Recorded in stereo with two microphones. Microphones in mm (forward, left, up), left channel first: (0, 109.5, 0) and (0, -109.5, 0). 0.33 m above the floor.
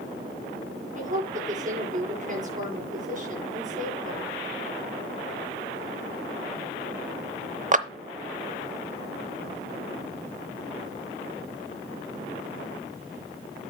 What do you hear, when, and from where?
0.9 s a woman speaking: 35° right (ahead or behind), 7.5 m
7.7 s a clap: 35° right (ahead or behind), 0.8 m